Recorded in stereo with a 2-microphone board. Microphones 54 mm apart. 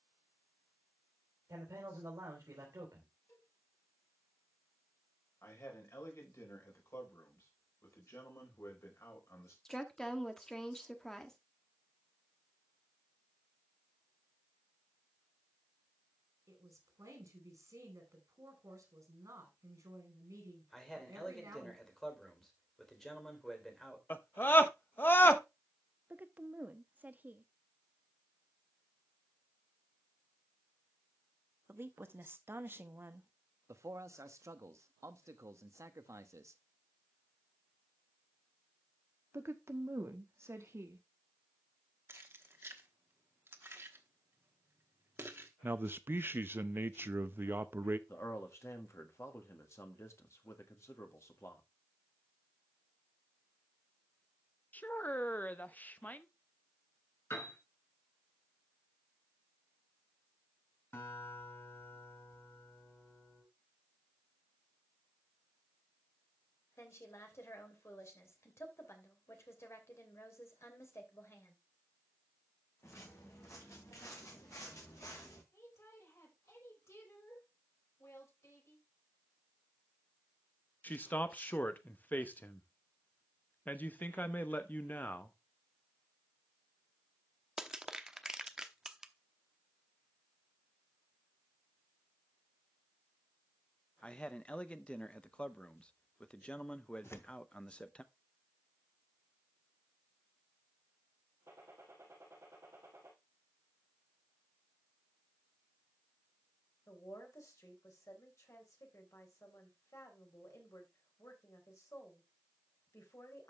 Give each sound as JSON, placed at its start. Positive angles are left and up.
{"t": 1.5, "sound": "a man speaking", "side_deg": -85, "distance_m": 3.5}
{"t": 3.3, "sound": "a cowbell", "side_deg": 85, "distance_m": 6.5}
{"t": 5.4, "sound": "a man speaking", "side_deg": 70, "distance_m": 4.0}
{"t": 9.7, "sound": "a woman speaking", "side_deg": 10, "distance_m": 1.3}
{"t": 16.5, "sound": "a woman speaking", "side_deg": -80, "distance_m": 4.0}
{"t": 20.7, "sound": "a man speaking", "side_deg": 10, "distance_m": 3.0}
{"t": 24.1, "sound": "a scream", "side_deg": 35, "distance_m": 0.9}
{"t": 26.1, "sound": "a woman speaking", "side_deg": -35, "distance_m": 0.9}
{"t": 31.7, "sound": "a woman speaking", "side_deg": -45, "distance_m": 0.9}
{"t": 33.7, "sound": "a man speaking", "side_deg": -65, "distance_m": 1.0}
{"t": 39.3, "sound": "a woman speaking", "side_deg": -55, "distance_m": 1.3}
{"t": 42.1, "sound": "keys jangling", "side_deg": -50, "distance_m": 1.1}
{"t": 45.6, "sound": "a man speaking", "side_deg": -45, "distance_m": 0.6}
{"t": 48.1, "sound": "a man speaking", "side_deg": 55, "distance_m": 1.8}
{"t": 54.7, "sound": "a woman speaking", "side_deg": 30, "distance_m": 0.6}
{"t": 57.3, "sound": "a piano", "side_deg": 50, "distance_m": 5.5}
{"t": 60.9, "sound": "a guitar", "side_deg": 45, "distance_m": 3.5}
{"t": 66.8, "sound": "a woman speaking", "side_deg": 60, "distance_m": 3.0}
{"t": 72.8, "sound": "footsteps", "side_deg": 65, "distance_m": 3.5}
{"t": 75.5, "sound": "a woman speaking", "side_deg": 65, "distance_m": 5.0}
{"t": 80.8, "sound": "a man speaking", "side_deg": 30, "distance_m": 0.8}
{"t": 87.6, "sound": "crushing", "side_deg": -10, "distance_m": 0.8}
{"t": 94.0, "sound": "a man speaking", "side_deg": 20, "distance_m": 0.6}
{"t": 97.0, "sound": "tearing paper", "side_deg": 50, "distance_m": 0.7}
{"t": 101.5, "sound": "a gunshot", "side_deg": -55, "distance_m": 4.5}
{"t": 106.9, "sound": "a woman speaking", "side_deg": 70, "distance_m": 3.5}